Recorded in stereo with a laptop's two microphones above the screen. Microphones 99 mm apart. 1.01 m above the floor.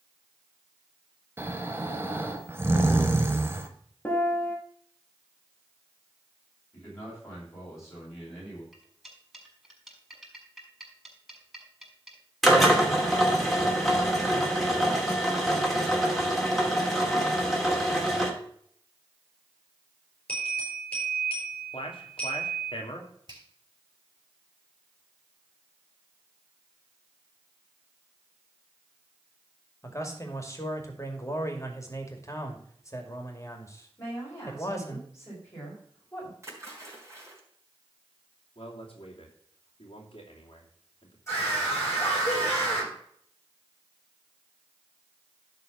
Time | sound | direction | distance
1.4 | snoring | 25° right (ahead or behind) | 1.0 m
4.0 | a piano | 15° left (ahead or behind) | 2 m
6.7 | a man speaking | 30° left (ahead or behind) | 5.5 m
8.7 | cutlery clinking | 5° right (ahead or behind) | 4.5 m
12.4 | a drill | centre (ahead or behind) | 2.5 m
20.3 | a bell | 15° left (ahead or behind) | 5 m
21.7 | a man speaking | 60° left (ahead or behind) | 1.9 m
23.3 | a finger snap | 45° right (ahead or behind) | 4.5 m
29.8 | a man speaking | 30° left (ahead or behind) | 2 m
34.0 | a woman speaking | 30° left (ahead or behind) | 5 m
36.4 | a splash | 30° right (ahead or behind) | 4 m
38.5 | a man speaking | 65° left (ahead or behind) | 2.5 m
41.3 | a scream | 30° left (ahead or behind) | 6.5 m